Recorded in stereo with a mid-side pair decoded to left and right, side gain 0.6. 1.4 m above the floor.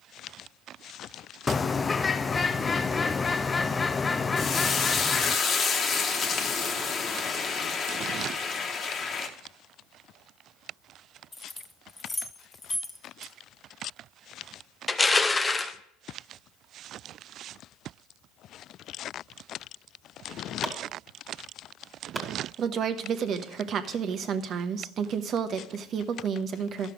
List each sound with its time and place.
1.5 s a bird: 25° left, 0.5 m
4.4 s frying: 40° left, 1.3 m
11.3 s keys jangling: 15° left, 1.0 m
14.9 s crushing: 15° left, 0.6 m
20.6 s chopping: 10° right, 2 m
22.6 s a woman speaking: 50° right, 1.0 m